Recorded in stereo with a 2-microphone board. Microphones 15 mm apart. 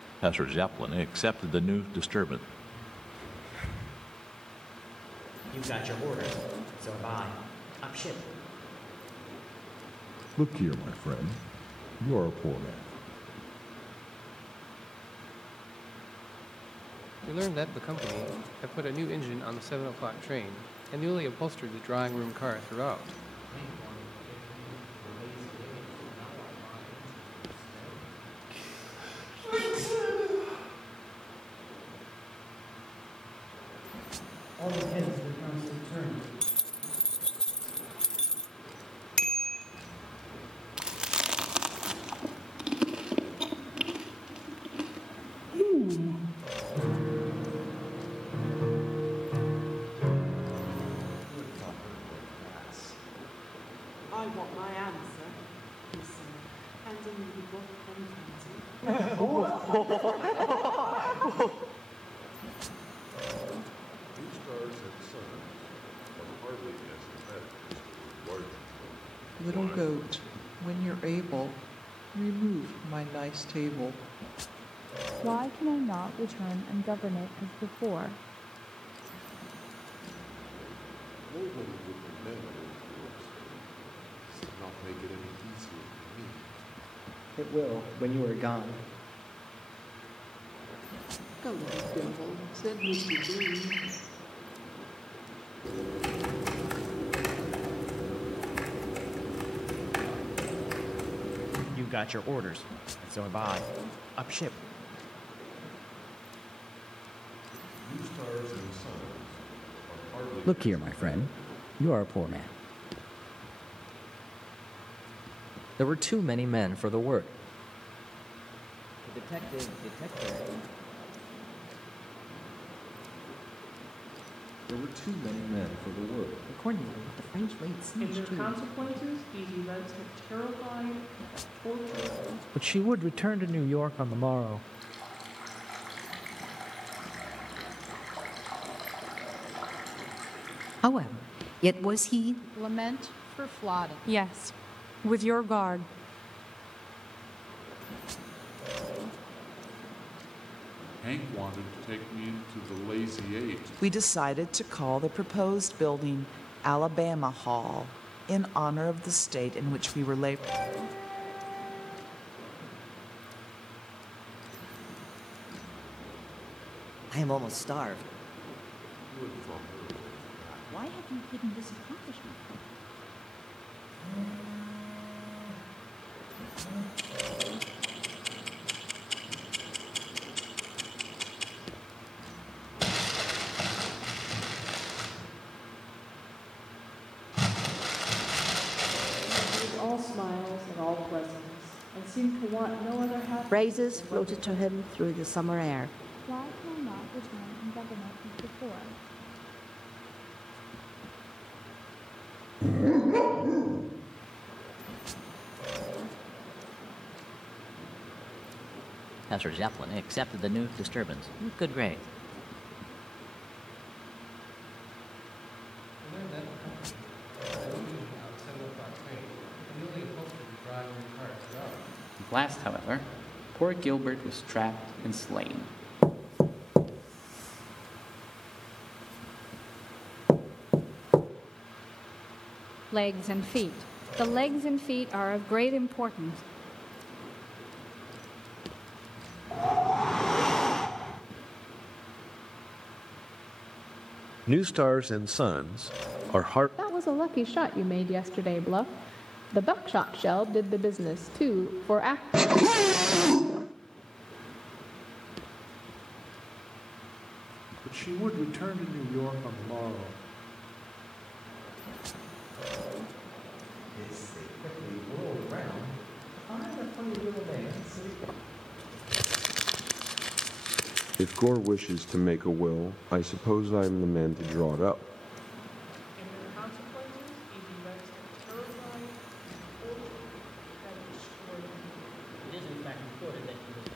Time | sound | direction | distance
0.2 | a man speaking | 55° right (ahead or behind) | 1.1 m
2.5 | a crack | 35° right (ahead or behind) | 7 m
5.5 | a man speaking | 65° left (ahead or behind) | 6.5 m
10.4 | a man speaking | 55° left (ahead or behind) | 1.4 m
17.3 | a man speaking | 5° right (ahead or behind) | 1.2 m
23.5 | a man speaking | 65° right (ahead or behind) | 7.5 m
28.5 | a sneeze | 70° right (ahead or behind) | 9.5 m
34.6 | a man speaking | 65° left (ahead or behind) | 6.5 m
36.4 | keys jangling | 45° left (ahead or behind) | 0.9 m
39.2 | a bicycle bell | 55° left (ahead or behind) | 4 m
40.8 | chewing | 80° right | 2.5 m
46.8 | a piano | 55° right (ahead or behind) | 6 m
51.3 | a man speaking | 15° left (ahead or behind) | 6.5 m
54.1 | a woman speaking | 50° left (ahead or behind) | 5 m
58.8 | laughter | 15° right (ahead or behind) | 1.7 m
64.1 | a man speaking | 75° right (ahead or behind) | 5 m
69.4 | a woman speaking | 75° right (ahead or behind) | 2 m
75.2 | a woman speaking | 35° right (ahead or behind) | 0.8 m
81.3 | a man speaking | 55° right (ahead or behind) | 4.5 m
87.4 | a man speaking | 30° right (ahead or behind) | 3.5 m
91.4 | a woman speaking | 70° left (ahead or behind) | 3.5 m
92.8 | a bird | 10° left (ahead or behind) | 8 m
95.7 | typing on a keyboard | 5° right (ahead or behind) | 6 m
101.8 | a man speaking | 65° right (ahead or behind) | 1.0 m
107.8 | a man speaking | 55° left (ahead or behind) | 8 m
110.5 | a man speaking | 40° left (ahead or behind) | 0.5 m
115.8 | a man speaking | 45° right (ahead or behind) | 0.8 m
119.1 | a man speaking | 15° right (ahead or behind) | 2 m
124.7 | a man speaking | 40° right (ahead or behind) | 3 m
126.5 | a man speaking | 80° left | 2 m
128.0 | a woman speaking | 5° right (ahead or behind) | 4.5 m
132.6 | a man speaking | 75° right (ahead or behind) | 0.8 m
134.8 | a running tap | centre (ahead or behind) | 9 m
140.8 | a woman speaking | 25° left (ahead or behind) | 0.9 m
142.6 | a woman speaking | 80° right | 1.5 m
144.1 | a woman speaking | 10° right (ahead or behind) | 0.6 m
151.0 | a man speaking | 5° right (ahead or behind) | 4.5 m
153.8 | a woman speaking | 20° right (ahead or behind) | 1.0 m
160.5 | a flute | 70° left (ahead or behind) | 5 m
167.1 | a man speaking | centre (ahead or behind) | 1.3 m
169.1 | a man speaking | centre (ahead or behind) | 6 m
170.7 | a man speaking | 60° left (ahead or behind) | 2.5 m
173.9 | a phone buzzing | 55° right (ahead or behind) | 9.5 m
177.0 | ticking | 25° left (ahead or behind) | 4.5 m
182.8 | crumpling | 5° left (ahead or behind) | 6.5 m
189.5 | a woman speaking | 10° left (ahead or behind) | 3.5 m
193.5 | a woman speaking | 80° right | 1.0 m
196.3 | a woman speaking | 15° left (ahead or behind) | 2 m
202.6 | a dog barking | 70° right (ahead or behind) | 6.5 m
209.3 | a man speaking | 50° right (ahead or behind) | 1.2 m
216.0 | a man speaking | 25° left (ahead or behind) | 8.5 m
222.2 | a man speaking | 40° left (ahead or behind) | 2.5 m
226.0 | knocking | 20° left (ahead or behind) | 0.6 m
232.9 | a woman speaking | 35° left (ahead or behind) | 1.0 m
239.5 | a whoosh | 35° left (ahead or behind) | 0.9 m
244.5 | a man speaking | 70° right (ahead or behind) | 0.6 m
246.8 | a woman speaking | 25° left (ahead or behind) | 1.1 m
252.3 | a scream | 45° right (ahead or behind) | 0.5 m
257.9 | a man speaking | 10° right (ahead or behind) | 4.5 m
263.7 | a man speaking | centre (ahead or behind) | 8.5 m
268.2 | crumpling | 45° left (ahead or behind) | 2 m
271.2 | a man speaking | 70° right (ahead or behind) | 0.7 m
276.2 | a woman speaking | 60° left (ahead or behind) | 9 m
282.5 | a man speaking | 70° right (ahead or behind) | 9 m